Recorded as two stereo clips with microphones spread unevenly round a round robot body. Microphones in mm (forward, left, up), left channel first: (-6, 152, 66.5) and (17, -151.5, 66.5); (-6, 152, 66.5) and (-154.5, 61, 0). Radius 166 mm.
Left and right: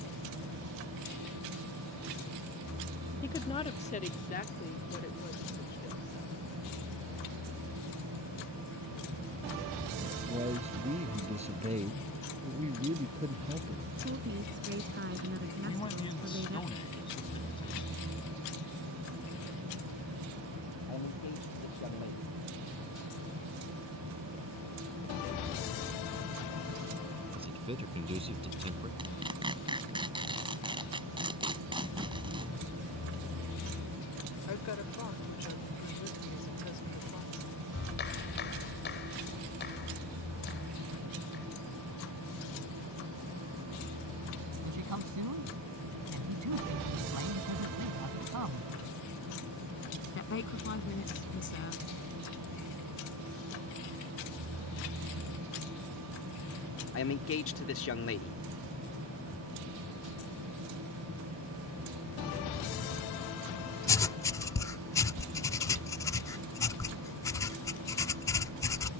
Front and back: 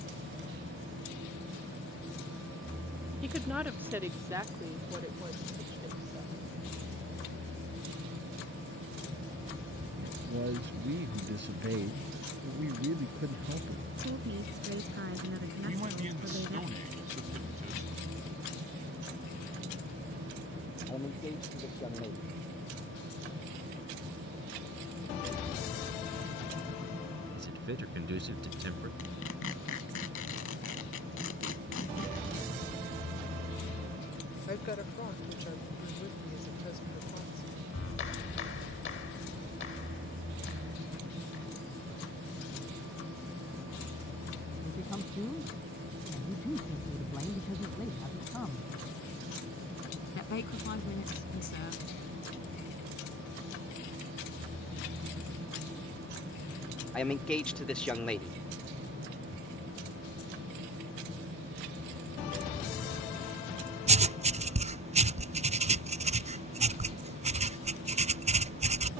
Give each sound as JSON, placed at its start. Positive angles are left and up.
{"t": 3.2, "sound": "a woman speaking", "azimuth_deg": 170}
{"t": 10.0, "sound": "a man speaking", "azimuth_deg": -155}
{"t": 14.0, "sound": "a woman speaking", "azimuth_deg": -140}
{"t": 15.6, "sound": "a man speaking", "azimuth_deg": 170}
{"t": 20.9, "sound": "a man speaking", "azimuth_deg": 95}
{"t": 27.3, "sound": "a man speaking", "azimuth_deg": -160}
{"t": 29.0, "sound": "tearing paper", "azimuth_deg": -10}
{"t": 34.5, "sound": "a woman speaking", "azimuth_deg": 70}
{"t": 37.7, "sound": "a clap", "azimuth_deg": 40}
{"t": 44.6, "sound": "a man speaking", "azimuth_deg": -55}
{"t": 50.1, "sound": "a woman speaking", "azimuth_deg": 40}
{"t": 56.9, "sound": "a man speaking", "azimuth_deg": 130}
{"t": 63.9, "sound": "writing", "azimuth_deg": 175}